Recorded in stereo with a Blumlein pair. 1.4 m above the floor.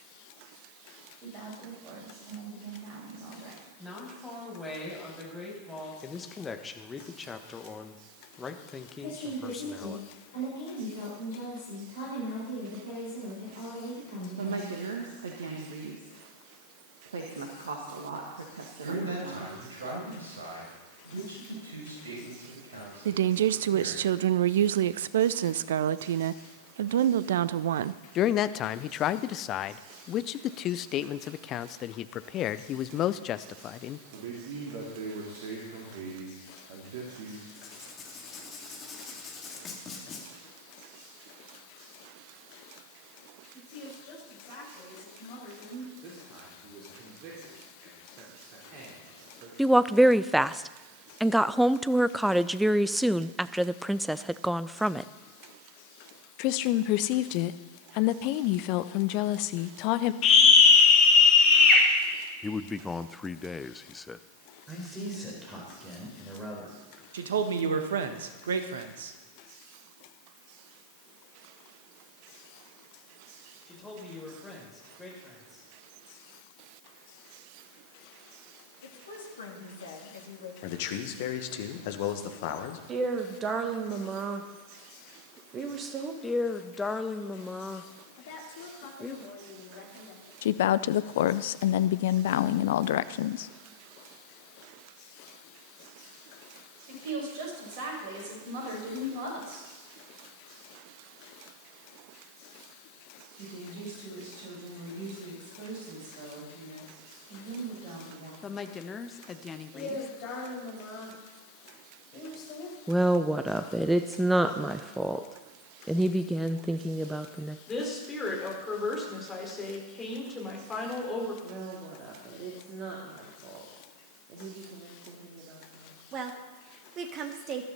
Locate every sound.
1.2 s a woman speaking: 35° right, 8 m
3.8 s a woman speaking: straight ahead, 7.5 m
6.0 s a man speaking: 15° left, 1.5 m
9.0 s a woman speaking: 55° left, 5.5 m
14.4 s a woman speaking: 65° right, 1.7 m
18.8 s a man speaking: 65° right, 7 m
23.1 s a woman speaking: 60° right, 0.5 m
28.1 s a man speaking: 35° left, 0.7 m
34.1 s a man speaking: 55° right, 3 m
37.5 s writing: 20° left, 3 m
43.5 s a woman speaking: 45° left, 6.5 m
46.0 s a man speaking: 40° right, 4.5 m
49.6 s a woman speaking: 5° right, 0.5 m
56.4 s a woman speaking: 45° left, 0.7 m
60.2 s a scream: 35° left, 1.8 m
62.4 s a man speaking: 10° left, 0.7 m
64.7 s a man speaking: 10° right, 5 m
67.1 s a man speaking: 65° right, 1.4 m
73.7 s a man speaking: 10° left, 6.5 m
78.8 s a woman speaking: 70° left, 3 m
80.6 s a man speaking: 50° left, 1.6 m
82.9 s a woman speaking: 25° right, 1.9 m
86.2 s a woman speaking: 10° left, 1.2 m
88.2 s a woman speaking: 55° left, 4 m
90.4 s a woman speaking: 55° left, 0.5 m
96.9 s a woman speaking: 45° right, 6 m
103.4 s a woman speaking: 50° right, 8 m
108.4 s a woman speaking: 20° left, 1.3 m
109.7 s a woman speaking: 40° left, 7 m
112.9 s a woman speaking: 5° right, 0.7 m
117.7 s a woman speaking: 15° left, 5 m
121.4 s a woman speaking: 40° right, 2.5 m
126.1 s a woman speaking: 30° right, 2 m